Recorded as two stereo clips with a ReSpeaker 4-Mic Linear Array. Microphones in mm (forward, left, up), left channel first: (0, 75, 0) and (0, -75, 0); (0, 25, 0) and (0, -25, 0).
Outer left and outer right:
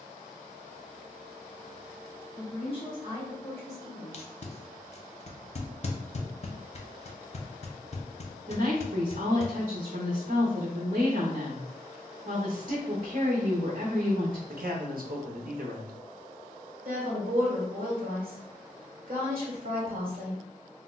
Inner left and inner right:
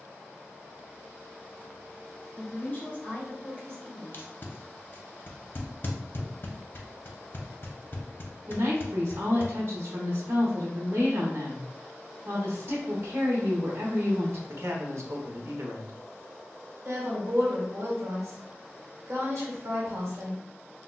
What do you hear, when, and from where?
2.4 s a woman speaking: 45° left (ahead or behind), 1.3 m; by 4.3 s 10° left (ahead or behind), 1.9 m
4.1 s tape being pulled: 45° left (ahead or behind), 0.5 m
8.5 s a woman speaking: 75° right (ahead or behind), 0.8 m
14.5 s a man speaking: 70° right (ahead or behind), 0.6 m
16.9 s a woman speaking: 75° right (ahead or behind), 1.2 m